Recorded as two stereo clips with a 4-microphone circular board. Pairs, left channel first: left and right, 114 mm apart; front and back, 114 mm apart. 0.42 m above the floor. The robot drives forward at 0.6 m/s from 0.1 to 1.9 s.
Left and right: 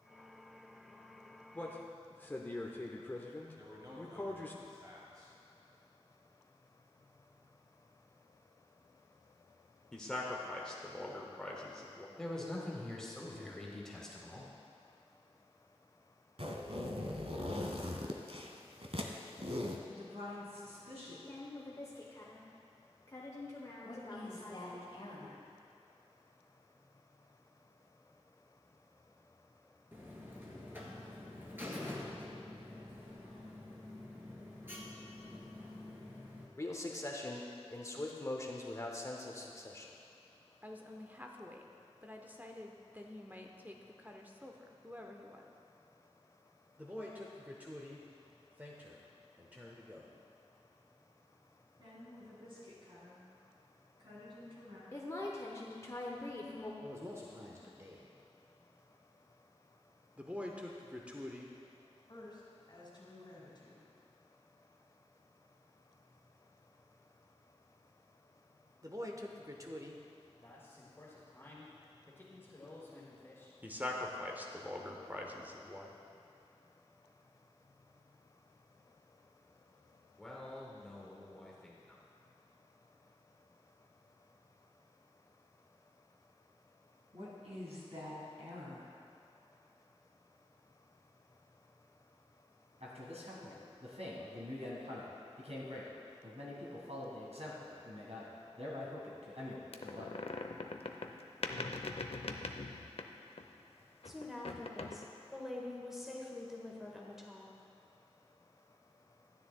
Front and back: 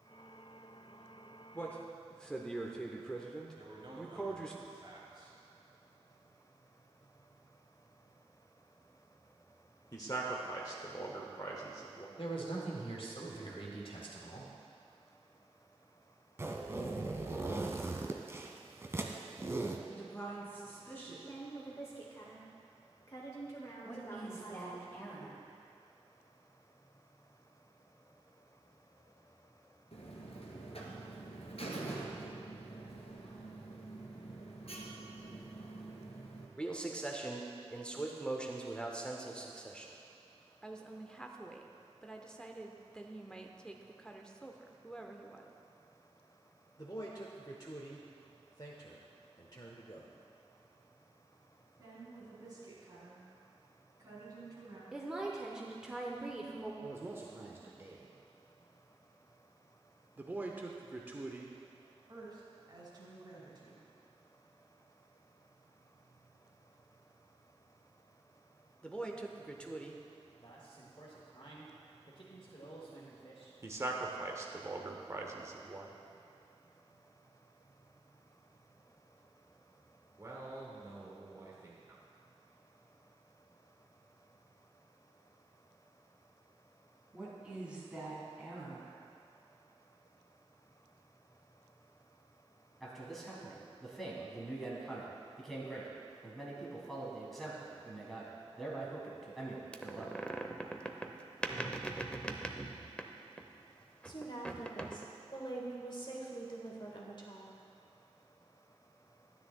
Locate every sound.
1.5 s a man speaking: 35° left, 0.8 m; by 4.5 s 70° left, 0.7 m
3.5 s a man speaking: 145° right, 2.5 m
9.9 s a man speaking: 10° left, 1.1 m
12.2 s a man speaking: 5° left, 2.0 m
16.4 s a zipper: 115° right, 0.9 m
19.9 s a woman speaking: 70° right, 4 m
21.3 s a woman speaking: 45° left, 1.2 m
23.8 s a woman speaking: 55° left, 2 m
29.9 s a buzzer: 20° right, 1.6 m
36.6 s a man speaking: 70° left, 1.0 m
40.6 s a woman speaking: 65° right, 0.7 m
46.8 s a man speaking: 25° right, 0.9 m
51.8 s a woman speaking: 130° right, 4 m
54.9 s a woman speaking: 105° left, 0.9 m
56.8 s a man speaking: 130° right, 0.9 m
60.2 s a man speaking: 145° right, 0.8 m
62.1 s a woman speaking: 135° left, 2.5 m
68.8 s a man speaking: 75° right, 0.9 m
70.4 s a man speaking: 25° left, 1.6 m
73.6 s a man speaking: 150° right, 1.0 m
80.2 s a man speaking: 170° left, 1.4 m
87.1 s a woman speaking: 100° right, 3.5 m
92.8 s a man speaking: 90° right, 2.5 m
99.7 s a squeak: 80° left, 0.6 m
104.0 s a woman speaking: 5° right, 1.6 m